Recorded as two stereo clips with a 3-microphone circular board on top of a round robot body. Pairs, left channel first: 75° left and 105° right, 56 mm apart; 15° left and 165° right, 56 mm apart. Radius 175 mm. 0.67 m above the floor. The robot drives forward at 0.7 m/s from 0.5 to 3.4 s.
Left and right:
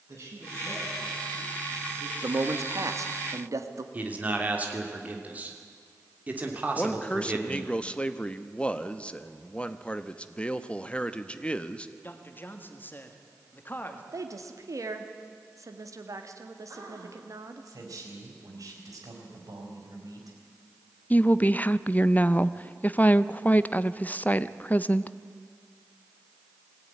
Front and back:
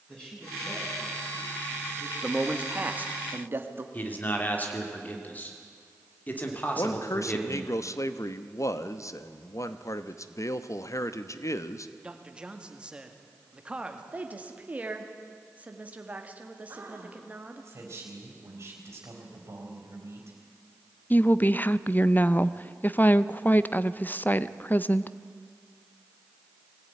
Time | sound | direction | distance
0.1 | a man speaking | 60° right | 6.5 m
2.2 | a man speaking | 90° right | 1.7 m
3.9 | a man speaking | 40° right | 3 m
6.8 | a man speaking | 5° left | 1.1 m
12.0 | a man speaking | 125° left | 2 m
14.1 | a woman speaking | 100° right | 2.0 m
16.7 | a man speaking | 120° right | 4.5 m
21.1 | a woman speaking | 40° left | 0.8 m